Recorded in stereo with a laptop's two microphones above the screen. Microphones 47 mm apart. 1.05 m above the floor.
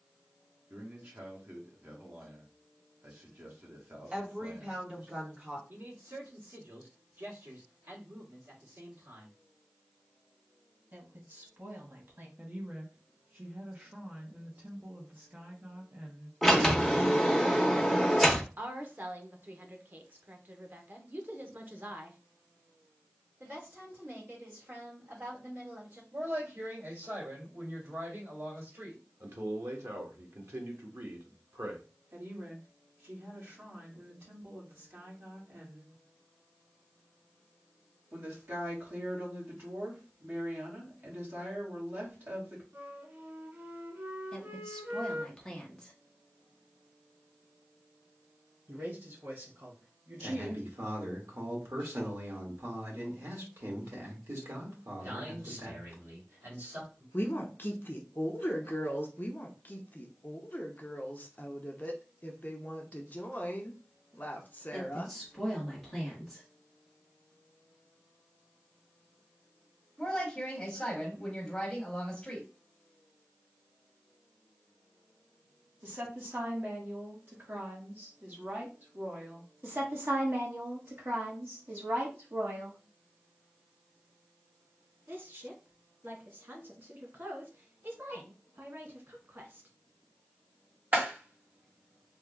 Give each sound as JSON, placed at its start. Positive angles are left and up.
{"t": 0.7, "sound": "a man speaking", "side_deg": -55, "distance_m": 1.3}
{"t": 4.1, "sound": "a woman speaking", "side_deg": -35, "distance_m": 1.1}
{"t": 5.7, "sound": "a man speaking", "side_deg": -80, "distance_m": 1.9}
{"t": 10.9, "sound": "a woman speaking", "side_deg": -60, "distance_m": 1.5}
{"t": 12.4, "sound": "a woman speaking", "side_deg": -45, "distance_m": 0.7}
{"t": 16.4, "sound": "a sliding door", "side_deg": 10, "distance_m": 0.7}
{"t": 18.6, "sound": "a woman speaking", "side_deg": -45, "distance_m": 0.7}
{"t": 23.4, "sound": "a woman speaking", "side_deg": -50, "distance_m": 1.3}
{"t": 26.1, "sound": "a woman speaking", "side_deg": -75, "distance_m": 2.0}
{"t": 29.2, "sound": "a man speaking", "side_deg": -85, "distance_m": 1.0}
{"t": 32.1, "sound": "a woman speaking", "side_deg": -70, "distance_m": 1.8}
{"t": 38.1, "sound": "a woman speaking", "side_deg": -55, "distance_m": 1.4}
{"t": 42.7, "sound": "a flute", "side_deg": -50, "distance_m": 1.5}
{"t": 44.3, "sound": "a woman speaking", "side_deg": 15, "distance_m": 0.8}
{"t": 48.7, "sound": "a man speaking", "side_deg": -60, "distance_m": 1.6}
{"t": 50.2, "sound": "a man speaking", "side_deg": -80, "distance_m": 1.6}
{"t": 55.0, "sound": "a man speaking", "side_deg": -70, "distance_m": 2.5}
{"t": 57.1, "sound": "a woman speaking", "side_deg": 50, "distance_m": 1.0}
{"t": 59.2, "sound": "a woman speaking", "side_deg": 35, "distance_m": 0.5}
{"t": 64.7, "sound": "a woman speaking", "side_deg": 5, "distance_m": 1.0}
{"t": 70.0, "sound": "a woman speaking", "side_deg": 10, "distance_m": 1.4}
{"t": 75.8, "sound": "a woman speaking", "side_deg": -50, "distance_m": 1.2}
{"t": 79.6, "sound": "a woman speaking", "side_deg": -60, "distance_m": 1.3}
{"t": 85.1, "sound": "a woman speaking", "side_deg": -50, "distance_m": 1.4}
{"t": 90.9, "sound": "a clap", "side_deg": -40, "distance_m": 1.2}